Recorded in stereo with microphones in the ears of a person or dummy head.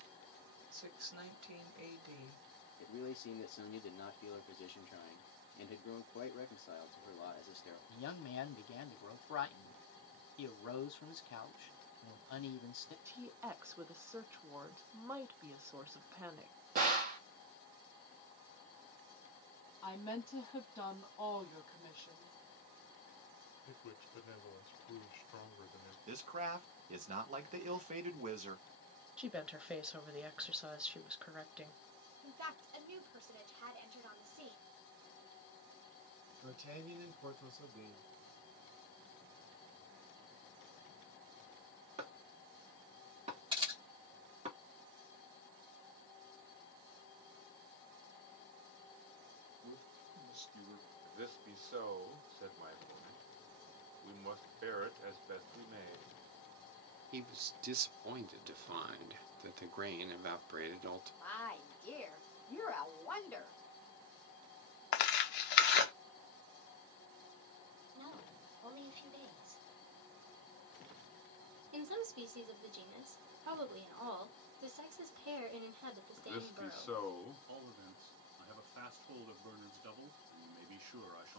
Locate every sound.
0.7 s a woman speaking: 65° right (ahead or behind), 1.4 m
2.8 s a man speaking: 50° left (ahead or behind), 0.5 m
7.9 s a man speaking: 70° left (ahead or behind), 0.7 m
13.1 s a woman speaking: 10° right (ahead or behind), 0.5 m
16.8 s a gunshot: 50° right (ahead or behind), 0.7 m
19.8 s a woman speaking: 10° left (ahead or behind), 1.0 m
23.6 s a man speaking: 55° left (ahead or behind), 0.8 m
26.1 s a man speaking: 40° right (ahead or behind), 0.5 m
29.2 s a woman speaking: 5° right (ahead or behind), 0.6 m
32.2 s a woman speaking: 70° right (ahead or behind), 1.2 m
36.4 s a man speaking: 75° right (ahead or behind), 1.5 m
42.0 s chopping: 30° right (ahead or behind), 0.9 m
43.5 s a camera shutter: 20° right (ahead or behind), 0.8 m
49.6 s a man speaking: 45° right (ahead or behind), 0.6 m
51.0 s a man speaking: 45° right (ahead or behind), 0.6 m
57.1 s a man speaking: 50° right (ahead or behind), 0.6 m
61.2 s a woman speaking: 5° left (ahead or behind), 1.0 m
64.9 s tearing paper: 50° left (ahead or behind), 0.5 m
68.0 s a woman speaking: 20° right (ahead or behind), 1.3 m
71.7 s a woman speaking: 70° right (ahead or behind), 1.3 m
76.2 s a man speaking: 5° left (ahead or behind), 1.1 m
77.5 s a man speaking: 75° right (ahead or behind), 0.6 m